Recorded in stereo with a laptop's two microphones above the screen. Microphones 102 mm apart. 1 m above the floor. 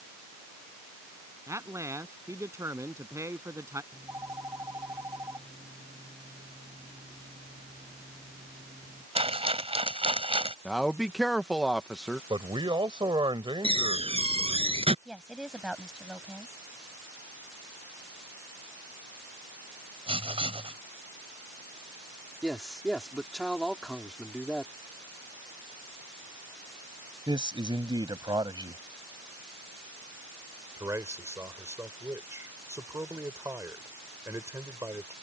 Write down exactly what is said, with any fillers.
At last, he determined to pay for the time. Now be careful, officer. But we also are in danger. Yes, it is about Mister Lopez. Yes, yes, but child, all congressmen do that. This is indeed a prodigy. Teresa saw herself rich, superbly attired, and attended by a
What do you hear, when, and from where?
1.5 s a man speaking: 30° right (ahead or behind)
3.9 s a phone ringing: 35° right (ahead or behind)
9.2 s a rattle: 70° right (ahead or behind)
10.7 s a man speaking: 5° right (ahead or behind)
12.3 s a man speaking: 50° right (ahead or behind)
13.6 s a door slam: 70° right (ahead or behind)
15.1 s a woman speaking: 5° right (ahead or behind)
20.1 s writing: 70° right (ahead or behind)
22.4 s a man speaking: 5° right (ahead or behind)
27.3 s a man speaking: 50° right (ahead or behind)
30.8 s a man speaking: 30° right (ahead or behind)